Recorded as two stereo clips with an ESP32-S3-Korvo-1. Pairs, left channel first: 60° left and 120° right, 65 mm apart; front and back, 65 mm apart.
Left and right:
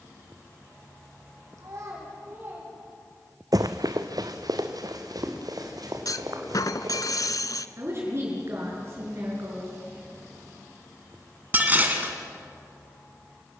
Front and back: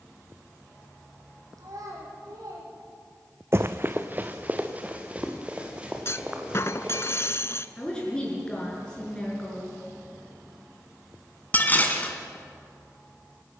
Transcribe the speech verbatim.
I wish we got some miracles.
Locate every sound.
1.6 s a child speaking: 155° right, 9 m; by 2.7 s 160° right, 9 m
3.5 s running footsteps: 130° right, 1.1 m; by 7.0 s 105° right, 5.5 m
6.0 s a clunk: 45° left, 0.7 m
7.8 s a woman speaking: 75° right, 5 m
11.5 s dishes clattering: 60° right, 2 m